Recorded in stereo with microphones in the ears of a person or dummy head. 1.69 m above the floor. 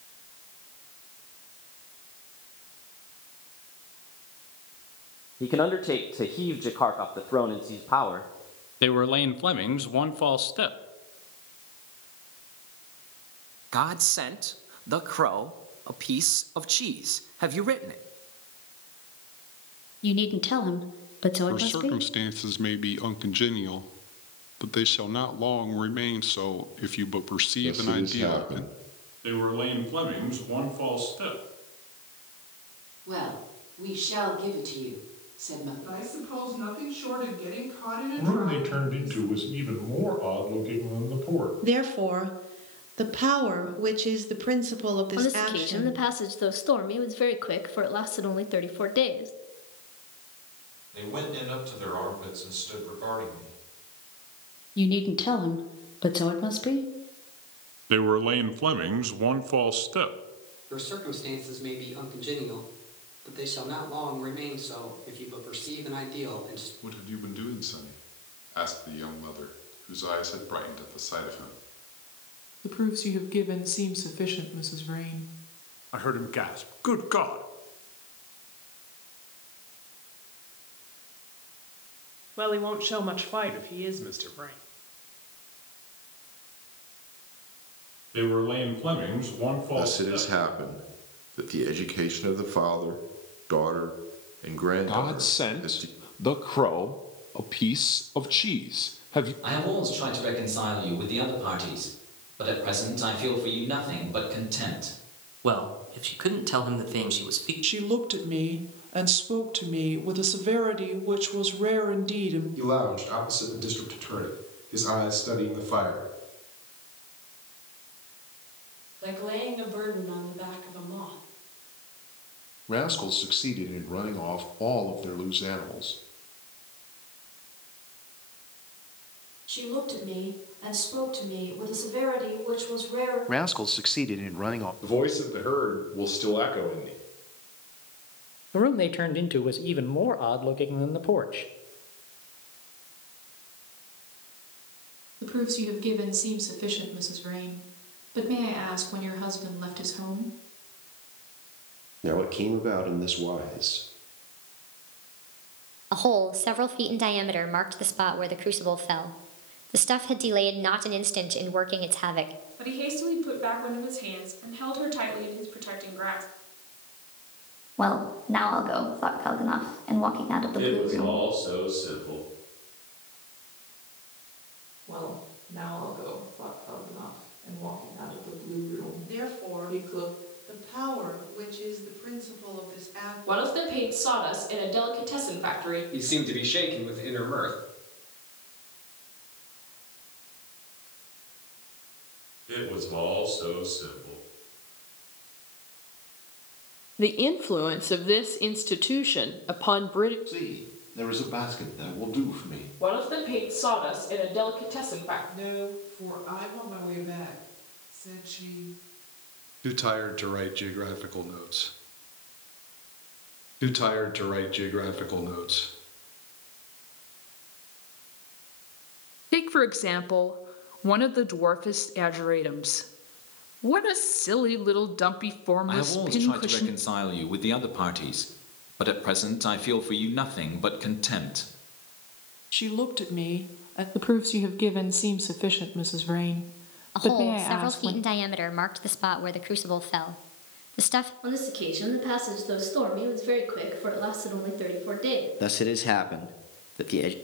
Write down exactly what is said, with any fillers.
He can undertake to heave Jakark off the throne and seize power. They were Lane Fleming's one false step. God sent the crow a piece of cheese. Have you written it? You needn't tell him, but so it must be. Your circumstances may be uncongenial, but they shall not long remain so if you but perceive yes, an idea of it. They were Lane Fleming's one false step. Well, we shall give it to you, said Mother. I suppose nothing short of getting caught in a trap. The room they turned into was even more odd-looking than the port. Therefore, the power, which is the principle of this action... On this action, occasion, the passage, though stormy, was very quick, for it lasted only thirty-four days. They went in up to their armpits and stood regarding me. You needn't tell him, but so it must be. They were Lane Fleming's one false step. Your circumstances may be uncongenial, but they shall not long remain so if you but perceive an ideal and... What have you been doing, Sonny? Asked the young mother, whose eyes had brightened at the sight of him. The proofs you have given seem sufficient, Missus Vrain. I heard him gasp, "Good God!" Well, he won't show much fight if he is Mister Vrain. They were Lane Fleming's one false step. Thus it has happened that the education of the father, daughter, and granddaughter... God sent the crow a piece of cheese. Have you... I have always tried to reconcile you with the other parties, but at present I feel for you nothing but contempt. Well, if she couldn't tell him the thing she was feeling... She looked at me and spoke to me with a severity which was rare indeed. He lounged opposite the district attorney, his eyes studying the fire. Like laying a burden on the back of a moth. Rascals succeeded in running off all of their loose animals. She looked at me and spoke to me with a severity which was rare. Rascals succeeded in running off. The voice of the herd will still echo in me. The room they turned into was even more odd-looking than the porch. The proofs you have given seem sufficient, Missus Vrain. But may I ask when your husband left his home? Now it came about in this wise. A hole several feet in diameter marked the spot where the crucible fell. The stuff had delayed not an instant in working its havoc. But he hastily put back one of his hands and held her tightly in his protecting grasp. Well, now I'll go, thought Kalganov, and walking out of the blue room. It was all so simple. Well, now I'll go, thought Kalganov, and walking out of the blue room. Therefore, the power, which is the principle of this act... One of them paid sawdust in a delicatessen factory. He seemed to be shaken with inner mirth. It was all so simple. The influence of this institution upon British... See, there is a basket that will do for me. One of them paid sawdust in a delicatessen factory. No, for I'm on my way back, said she. Too tired to write geographical notes. Too tired to write geographical notes. Take, for example, one of the dwarfest ageratums. What a silly little dumpy formless pincushion. I have always tried to reconcile you with the other parties, but at present I feel for you nothing but contempt. She looked at me. At the proofs you have given seem sufficient, Missus Vrain. A but hole several feet when... in diameter marked the spot where the crucible fell. The stuff... On this occasion, the passage, though stormy, was very quick, for it lasted only thirty-four days. Thus it has happened that the edge...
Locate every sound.
5.4 s a man speaking: 15° left (ahead or behind), 0.6 m
8.8 s a man speaking: 75° left (ahead or behind), 0.7 m
13.7 s a man speaking: 60° right (ahead or behind), 0.5 m
20.0 s a woman speaking: 55° left (ahead or behind), 1.1 m
21.5 s a man speaking: 60° left (ahead or behind), 0.6 m
27.6 s a man speaking: 40° right (ahead or behind), 0.7 m
29.2 s a man speaking: 80° right, 3 m
33.1 s a woman speaking: 60° right (ahead or behind), 4.5 m
35.8 s a woman speaking: 75° right (ahead or behind), 4.5 m
38.2 s a man speaking: 5° right (ahead or behind), 4 m
41.6 s a woman speaking: 35° right (ahead or behind), 1.2 m
45.2 s a woman speaking: 70° left (ahead or behind), 0.8 m
50.9 s a man speaking: 50° right (ahead or behind), 7.5 m
54.8 s a woman speaking: 25° left (ahead or behind), 1.2 m
57.9 s a man speaking: 75° right (ahead or behind), 0.8 m
60.7 s a man speaking: 20° right (ahead or behind), 5 m
66.8 s a man speaking: 85° left, 2.5 m
72.6 s a woman speaking: 45° left (ahead or behind), 1.2 m
75.9 s a man speaking: 75° left (ahead or behind), 1.0 m
82.4 s a woman speaking: 10° right (ahead or behind), 1.1 m
88.1 s a man speaking: 65° right (ahead or behind), 7 m
89.8 s a man speaking: 65° right (ahead or behind), 1.3 m
94.9 s a man speaking: 25° left (ahead or behind), 0.6 m
99.4 s a man speaking: 35° right (ahead or behind), 5.5 m
105.4 s a man speaking: 75° right (ahead or behind), 1.5 m
107.6 s a woman speaking: 30° right (ahead or behind), 1.2 m
112.6 s a man speaking: 70° right (ahead or behind), 5.5 m
119.0 s a woman speaking: 35° right (ahead or behind), 7.5 m
122.7 s a man speaking: 25° left (ahead or behind), 1.5 m
129.5 s a woman speaking: 25° right (ahead or behind), 7 m
133.3 s a man speaking: 5° left (ahead or behind), 0.6 m
134.8 s a man speaking: 20° left (ahead or behind), 1.9 m
138.5 s a man speaking: 45° left (ahead or behind), 0.6 m
145.2 s a woman speaking: 65° right (ahead or behind), 3 m
152.0 s a man speaking: 40° right (ahead or behind), 0.9 m
155.9 s a woman speaking: 35° right (ahead or behind), 0.5 m
162.6 s a woman speaking: 80° right, 3 m
167.8 s a woman speaking: 5° left (ahead or behind), 2.5 m
170.6 s a man speaking: 60° right (ahead or behind), 4.5 m
174.9 s a woman speaking: 35° right (ahead or behind), 6 m
179.0 s a woman speaking: 45° right (ahead or behind), 5 m
183.3 s a woman speaking: 70° right (ahead or behind), 4 m
185.9 s a man speaking: 10° right (ahead or behind), 3.5 m
192.5 s a man speaking: 65° right (ahead or behind), 5 m
197.0 s a woman speaking: 15° left (ahead or behind), 0.7 m
200.3 s a man speaking: 15° left (ahead or behind), 2.5 m
202.8 s a woman speaking: 25° left (ahead or behind), 3.5 m
205.3 s a woman speaking: 40° right (ahead or behind), 6.5 m
209.6 s a man speaking: 55° right (ahead or behind), 1.1 m
213.6 s a man speaking: 60° left (ahead or behind), 1.9 m
219.3 s a woman speaking: 50° left (ahead or behind), 0.6 m
225.7 s a man speaking: 60° left (ahead or behind), 1.0 m
232.5 s a woman speaking: 45° left (ahead or behind), 1.1 m
233.9 s a woman speaking: 10° left (ahead or behind), 0.9 m
236.9 s a woman speaking: 55° left (ahead or behind), 0.6 m
241.2 s a woman speaking: 55° right (ahead or behind), 2.5 m
245.4 s a man speaking: 50° left (ahead or behind), 0.8 m